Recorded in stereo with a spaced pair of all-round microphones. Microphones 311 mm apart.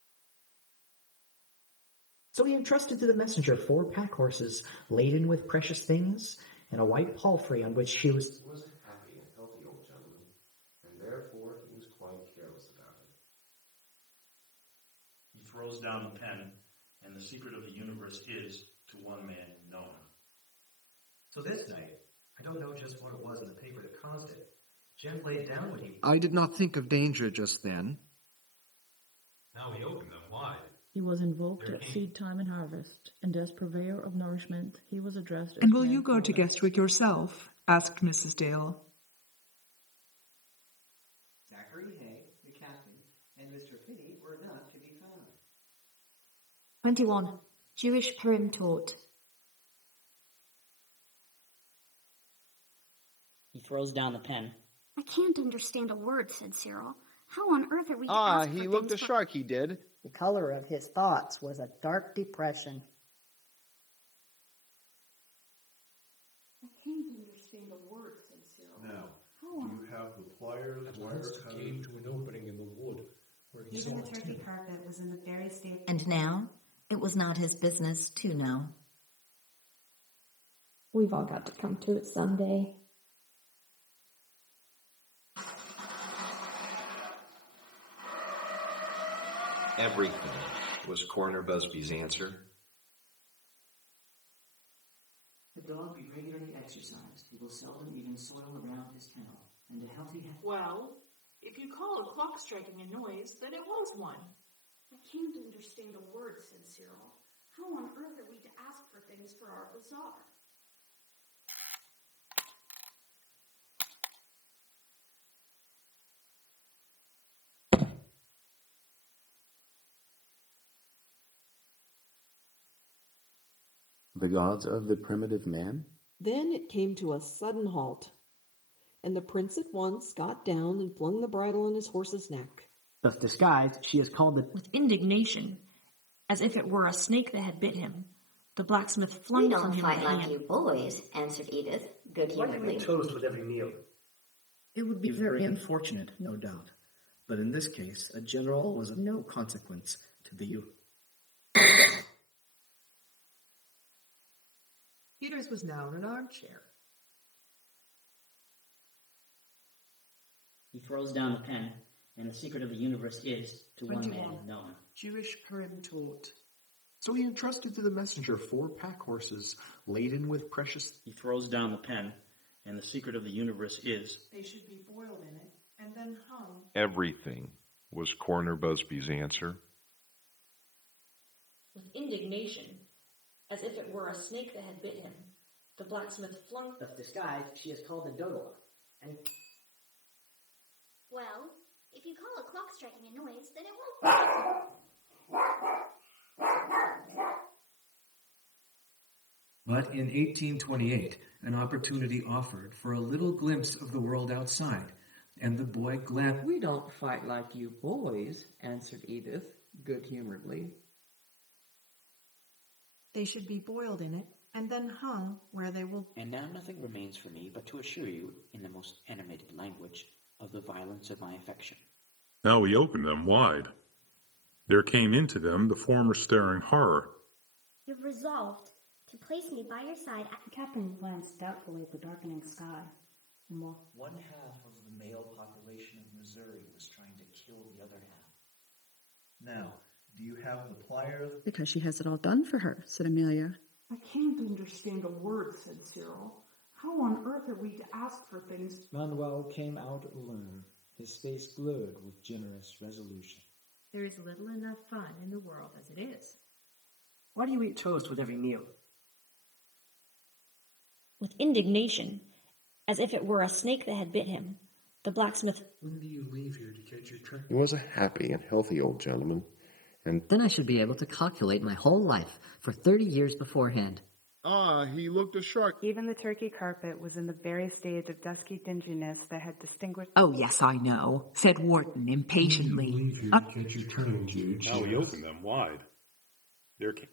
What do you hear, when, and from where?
2.3 s a man speaking: 60° left (ahead or behind), 1.1 m
8.4 s a man speaking: 50° right (ahead or behind), 9 m
15.3 s a man speaking: 70° right (ahead or behind), 10 m
21.3 s a man speaking: 85° right, 8.5 m
26.0 s a man speaking: 55° right (ahead or behind), 0.5 m
29.5 s a man speaking: 85° right, 9 m
30.9 s a woman speaking: 40° right (ahead or behind), 0.6 m
35.6 s a woman speaking: 65° left (ahead or behind), 0.8 m
41.5 s a man speaking: 65° right (ahead or behind), 8.5 m
46.8 s a woman speaking: 65° right (ahead or behind), 1.0 m
53.5 s a man speaking: 20° right (ahead or behind), 1.2 m
55.0 s a woman speaking: 65° right (ahead or behind), 0.7 m
58.1 s a man speaking: centre (ahead or behind), 0.5 m
60.0 s a woman speaking: 10° left (ahead or behind), 1.1 m
66.6 s a woman speaking: 25° right (ahead or behind), 3.5 m
68.8 s a man speaking: 35° right (ahead or behind), 8 m
70.8 s a man speaking: 35° left (ahead or behind), 5.5 m
73.7 s a woman speaking: 60° right (ahead or behind), 6.5 m
75.9 s a woman speaking: 65° left (ahead or behind), 1.2 m
80.9 s a woman speaking: 20° right (ahead or behind), 1.3 m
85.4 s sawing: 55° right (ahead or behind), 9.5 m
89.8 s a man speaking: 70° right (ahead or behind), 2.5 m
95.5 s a man speaking: 75° right (ahead or behind), 7.5 m
100.4 s a woman speaking: 80° right, 4 m
104.9 s a woman speaking: 35° right (ahead or behind), 5.5 m
111.5 s a camera shutter: 5° right (ahead or behind), 0.7 m
117.7 s a thud: 20° right (ahead or behind), 0.7 m
124.2 s a man speaking: 15° right (ahead or behind), 0.9 m
126.2 s a woman speaking: 20° left (ahead or behind), 0.8 m
133.0 s a man speaking: 75° right (ahead or behind), 0.5 m
134.5 s a woman speaking: 75° right (ahead or behind), 1.1 m
139.3 s a woman speaking: 75° right (ahead or behind), 3.5 m
142.4 s a man speaking: 55° right (ahead or behind), 5.5 m
144.8 s a man speaking: 40° left (ahead or behind), 1.9 m
151.6 s a gasp: 35° right (ahead or behind), 0.6 m
155.2 s a woman speaking: 55° right (ahead or behind), 1.6 m
160.7 s a man speaking: 35° left (ahead or behind), 3 m
163.9 s a woman speaking: 55° left (ahead or behind), 2.5 m
167.0 s a man speaking: 85° left, 1.3 m
171.1 s a man speaking: 40° right (ahead or behind), 1.8 m
174.3 s a woman speaking: 35° right (ahead or behind), 10 m
176.8 s a man speaking: 5° left (ahead or behind), 0.6 m
181.8 s a woman speaking: 15° right (ahead or behind), 7 m
186.8 s a man speaking: 35° right (ahead or behind), 3.5 m
189.2 s a bell: 55° left (ahead or behind), 1.2 m
191.1 s a woman speaking: 35° right (ahead or behind), 4 m
194.0 s a dog barking: 25° right (ahead or behind), 9.5 m
199.7 s a man speaking: 50° right (ahead or behind), 2 m
206.4 s a woman speaking: 35° right (ahead or behind), 1.3 m
213.1 s a woman speaking: 55° right (ahead or behind), 1.1 m
216.2 s a man speaking: 20° left (ahead or behind), 2.5 m
222.4 s a man speaking: 50° right (ahead or behind), 0.5 m
227.9 s a woman speaking: 40° right (ahead or behind), 1.6 m
230.5 s a woman speaking: 25° right (ahead or behind), 2.5 m
233.9 s a man speaking: 20° left (ahead or behind), 6.5 m
239.4 s a man speaking: 30° left (ahead or behind), 6 m
241.5 s a woman speaking: 45° left (ahead or behind), 0.6 m
243.9 s a woman speaking: 65° right (ahead or behind), 2.5 m
248.9 s a man speaking: 20° left (ahead or behind), 1.7 m
253.9 s a woman speaking: 45° left (ahead or behind), 2.5 m
257.4 s a man speaking: 80° right, 1.2 m
261.2 s a woman speaking: 20° right (ahead or behind), 1.2 m
265.8 s a man speaking: 40° left (ahead or behind), 4.5 m
267.5 s a man speaking: 30° left (ahead or behind), 0.7 m
270.3 s a man speaking: 55° left (ahead or behind), 0.6 m
274.4 s a man speaking: 40° right (ahead or behind), 0.5 m
275.8 s a woman speaking: 5° left (ahead or behind), 1.3 m
280.2 s a woman speaking: 60° left (ahead or behind), 0.6 m
282.4 s a man speaking: 70° right (ahead or behind), 8 m
284.6 s a man speaking: 25° right (ahead or behind), 0.8 m